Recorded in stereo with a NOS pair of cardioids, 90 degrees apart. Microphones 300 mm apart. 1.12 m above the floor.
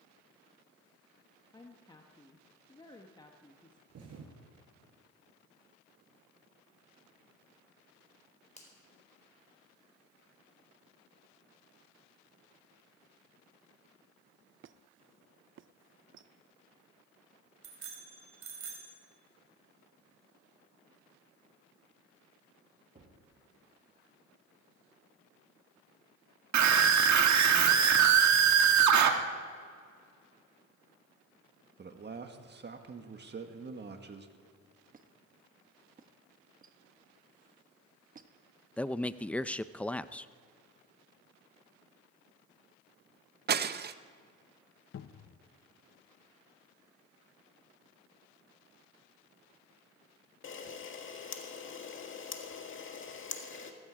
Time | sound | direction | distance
1.5 | a woman speaking | 15° left | 1.2 m
3.9 | a thud | 55° right | 5.5 m
8.6 | a finger snap | 25° left | 4 m
14.6 | a squeak | 40° right | 0.5 m
17.6 | a bicycle bell | 45° right | 4.5 m
22.9 | a thud | 25° right | 6 m
26.5 | a scream | 65° right | 1.9 m
31.8 | a man speaking | 35° right | 1.8 m
34.9 | a squeak | 30° right | 0.8 m
38.8 | a man speaking | 5° left | 0.5 m
43.5 | breaking glass | 35° right | 0.6 m
44.9 | a cupboard door | 45° left | 0.9 m
50.4 | a camera shutter | 40° left | 1.8 m